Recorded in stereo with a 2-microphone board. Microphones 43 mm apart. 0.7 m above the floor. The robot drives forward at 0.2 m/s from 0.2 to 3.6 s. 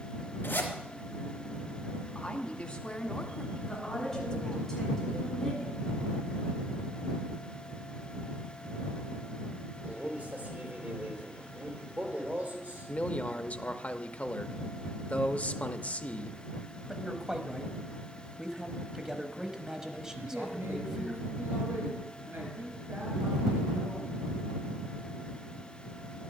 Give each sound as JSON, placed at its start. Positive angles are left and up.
{"t": 0.4, "sound": "a zipper", "side_deg": 65, "distance_m": 2.5}
{"t": 2.1, "sound": "a woman speaking", "side_deg": 30, "distance_m": 1.0}
{"t": 3.7, "sound": "a woman speaking", "side_deg": 5, "distance_m": 7.0}
{"t": 9.8, "sound": "a man speaking", "side_deg": -45, "distance_m": 2.5}
{"t": 12.9, "sound": "a man speaking", "side_deg": 40, "distance_m": 0.6}
{"t": 16.9, "sound": "a man speaking", "side_deg": -20, "distance_m": 1.0}
{"t": 20.2, "sound": "a man speaking", "side_deg": -80, "distance_m": 4.5}